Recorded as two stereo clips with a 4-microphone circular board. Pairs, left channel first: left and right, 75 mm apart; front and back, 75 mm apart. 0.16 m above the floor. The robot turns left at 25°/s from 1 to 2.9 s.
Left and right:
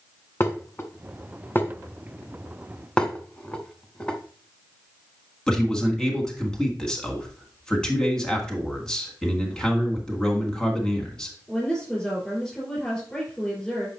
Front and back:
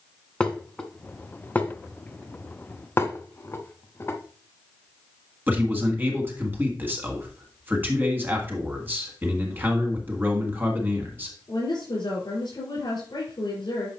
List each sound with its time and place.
0.4 s dishes clattering: 70° left, 0.9 m; by 4.2 s 20° left, 0.9 m
5.5 s a man speaking: 155° left, 1.6 m
11.5 s a woman speaking: 15° left, 4.5 m